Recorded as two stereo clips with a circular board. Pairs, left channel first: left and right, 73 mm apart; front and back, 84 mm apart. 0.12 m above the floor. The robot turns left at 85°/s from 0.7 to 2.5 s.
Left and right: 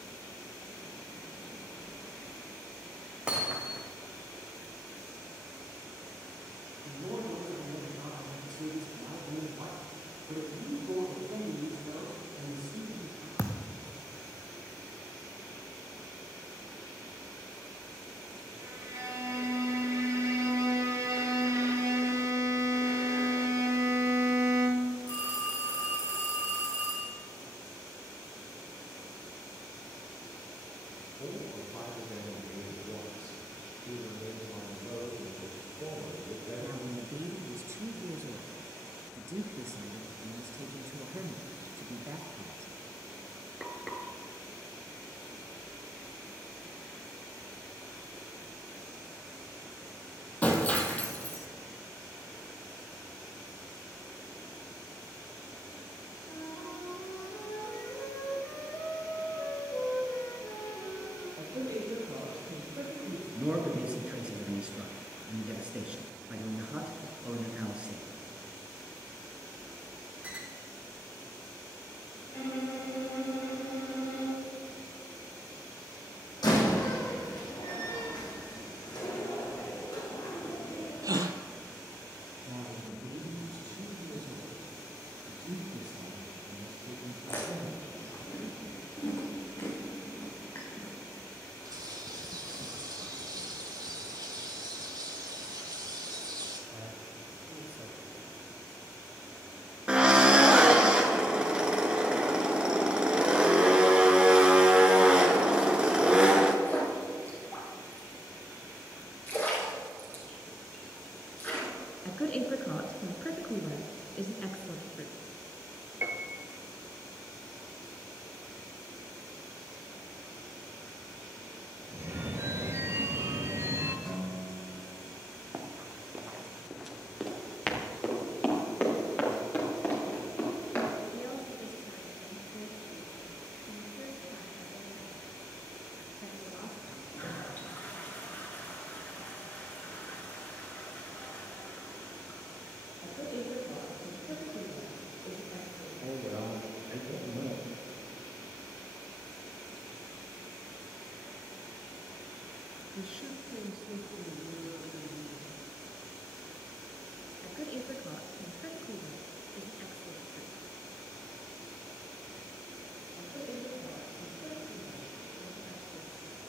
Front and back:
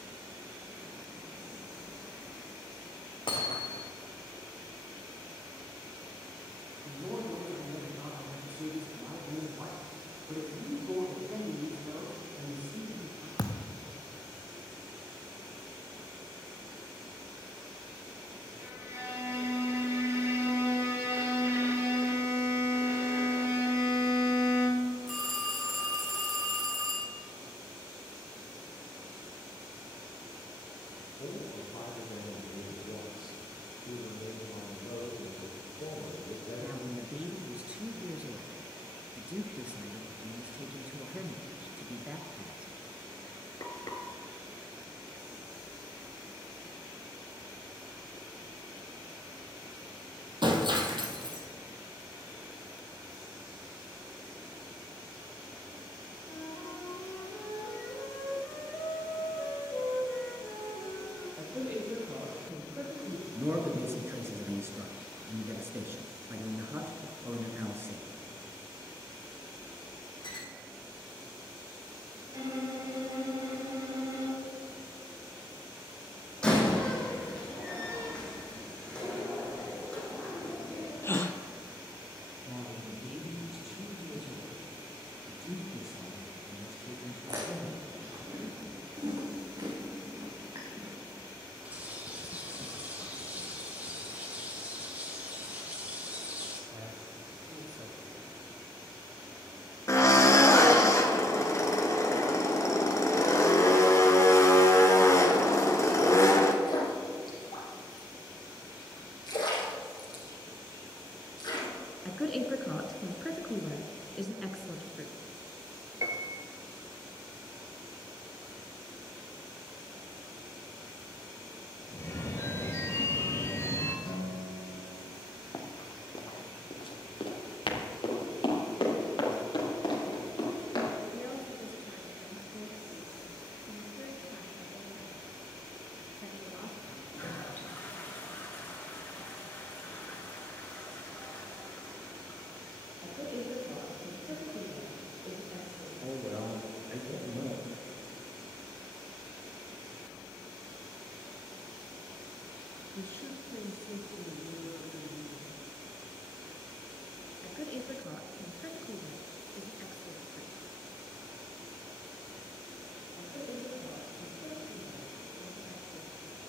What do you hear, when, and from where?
3.3 s hammering: 15° right, 2.5 m
6.8 s a man speaking: 110° right, 5.5 m
13.4 s a thud: 45° left, 1.1 m
18.6 s a violin: 125° right, 2.0 m
25.1 s a phone ringing: 95° left, 4 m
31.2 s a man speaking: 30° left, 4.5 m
36.6 s a man speaking: 110° right, 1.4 m
43.6 s frying: 5° left, 2.0 m
50.4 s breaking glass: 160° left, 2 m
56.3 s a flute: 70° left, 5 m
61.4 s a woman speaking: 115° right, 4.5 m
63.3 s a man speaking: 150° right, 2.0 m
70.2 s a clink: 20° right, 4 m
72.3 s a violin: 140° left, 6.5 m
76.4 s a door slam: 80° left, 4.5 m
81.0 s a gasp: 60° right, 0.6 m
82.5 s a man speaking: 95° right, 3.5 m
87.3 s chewing: 140° left, 4 m
91.7 s a bird: 105° right, 2.5 m
96.7 s a man speaking: 150° right, 3 m
99.9 s a drill: 20° right, 1.9 m
106.6 s a splash: 30° left, 5.5 m
112.0 s a woman speaking: 85° left, 1.1 m
116.0 s a piano: 145° right, 1.3 m
121.9 s a phone ringing: 45° right, 1.6 m
124.0 s a guitar: 15° left, 5.5 m
125.5 s running footsteps: 45° right, 2 m; by 130.9 s 35° left, 7 m
131.1 s a woman speaking: 60° left, 2.5 m
136.8 s a toilet flushing: 50° left, 2 m
143.0 s a woman speaking: 125° left, 3 m
146.0 s a man speaking: 120° right, 3 m
152.9 s a woman speaking: 20° right, 1.7 m
157.4 s a woman speaking: 45° left, 1.2 m
163.2 s a woman speaking: 40° left, 6 m